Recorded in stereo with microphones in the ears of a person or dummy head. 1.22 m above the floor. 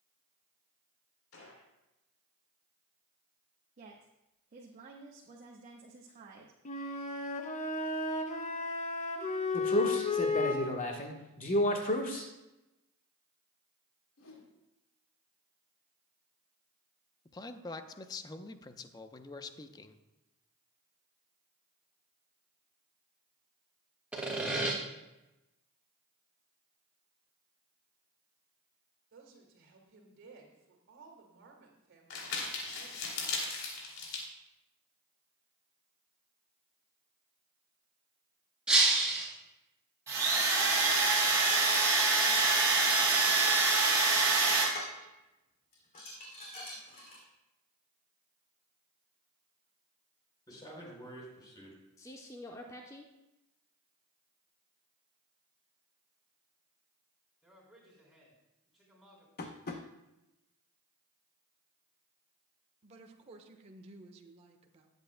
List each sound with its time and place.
1.3 s a gunshot: 80° left, 2.5 m
3.8 s a woman speaking: 40° right (ahead or behind), 1.1 m
6.7 s a flute: 35° left (ahead or behind), 0.8 m
9.5 s a man speaking: 35° left (ahead or behind), 1.3 m
14.2 s a whoosh: 75° left (ahead or behind), 2.0 m
17.2 s a man speaking: 20° left (ahead or behind), 0.7 m
24.1 s sawing: 10° right (ahead or behind), 1.4 m
29.1 s a woman speaking: 65° right (ahead or behind), 1.9 m
32.1 s crumpling: 70° left (ahead or behind), 3 m
38.7 s breaking glass: 5° right (ahead or behind), 2.5 m
40.1 s a drill: 20° right (ahead or behind), 4.5 m
44.8 s dishes clattering: 40° left (ahead or behind), 2.5 m
50.5 s a man speaking: 20° left (ahead or behind), 5 m
52.0 s a man speaking: 15° left (ahead or behind), 0.7 m
57.4 s a man speaking: 5° right (ahead or behind), 3.5 m
59.4 s tapping: 45° left (ahead or behind), 0.8 m
62.8 s a woman speaking: 35° right (ahead or behind), 1.1 m